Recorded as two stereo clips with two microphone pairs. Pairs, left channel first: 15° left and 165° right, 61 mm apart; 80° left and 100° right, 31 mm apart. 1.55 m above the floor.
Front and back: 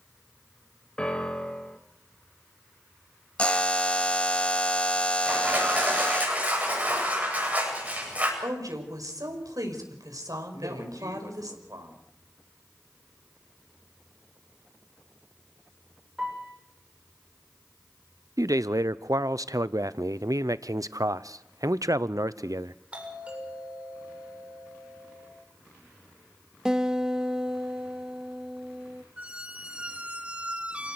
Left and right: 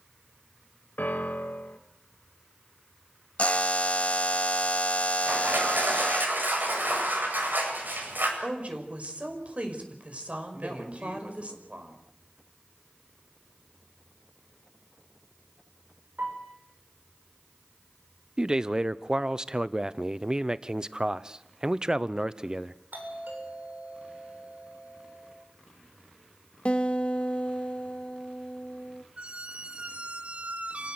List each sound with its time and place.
1.0 s a piano: 90° left, 1.9 m
3.4 s a buzzer: 80° left, 1.0 m
5.3 s crushing: 95° right, 8.5 m
8.4 s a woman speaking: 150° right, 5.5 m
10.5 s a woman speaking: 140° right, 5 m
16.2 s a piano: 80° right, 7 m
18.4 s a man speaking: 170° right, 0.7 m
22.9 s a doorbell: 95° right, 7.5 m
26.6 s a guitar: 125° left, 1.0 m
29.2 s a squeak: 105° right, 1.2 m